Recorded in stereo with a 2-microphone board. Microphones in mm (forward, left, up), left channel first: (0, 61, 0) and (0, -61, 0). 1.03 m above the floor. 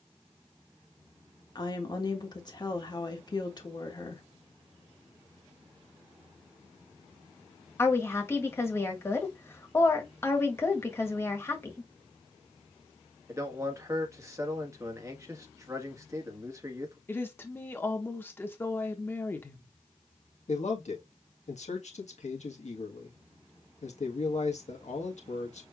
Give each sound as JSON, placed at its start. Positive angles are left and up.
{"t": 1.6, "sound": "a woman speaking", "side_deg": 35, "distance_m": 1.4}
{"t": 7.8, "sound": "a woman speaking", "side_deg": 20, "distance_m": 1.6}
{"t": 13.3, "sound": "a man speaking", "side_deg": -25, "distance_m": 1.5}
{"t": 17.1, "sound": "a woman speaking", "side_deg": 20, "distance_m": 1.2}
{"t": 20.5, "sound": "a man speaking", "side_deg": 70, "distance_m": 1.4}